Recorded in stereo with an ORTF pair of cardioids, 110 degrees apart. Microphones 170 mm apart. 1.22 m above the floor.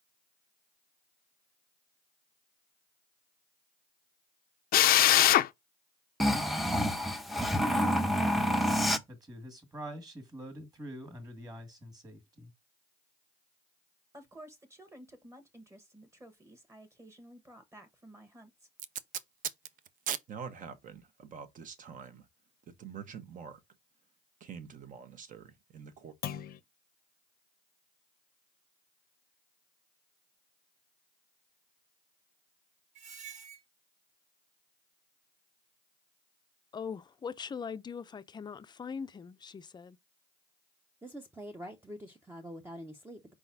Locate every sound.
4.7 s a drill: 65° left, 0.5 m
6.2 s snoring: straight ahead, 0.7 m
9.1 s a man speaking: 20° right, 2 m
14.1 s a woman speaking: 15° right, 1.3 m
18.8 s tape being pulled: 55° right, 0.5 m
20.3 s a man speaking: 50° right, 1.2 m
26.2 s a clunk: 65° left, 0.7 m
33.0 s a squeak: 45° right, 1.5 m
36.7 s a woman speaking: 25° left, 0.5 m
41.0 s a woman speaking: 10° right, 0.7 m